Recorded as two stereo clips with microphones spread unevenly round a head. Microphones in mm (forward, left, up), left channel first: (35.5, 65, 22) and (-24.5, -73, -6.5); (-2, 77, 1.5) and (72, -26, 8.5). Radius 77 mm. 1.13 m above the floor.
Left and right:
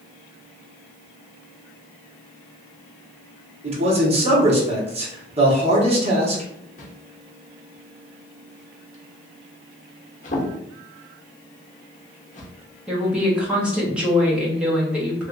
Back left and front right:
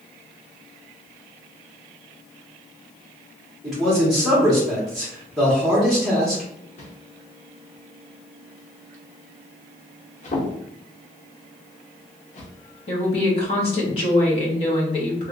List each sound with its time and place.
3.6 s a man speaking: 145° right, 1.1 m
6.8 s a whoosh: 110° left, 0.9 m
12.9 s a woman speaking: 170° left, 1.0 m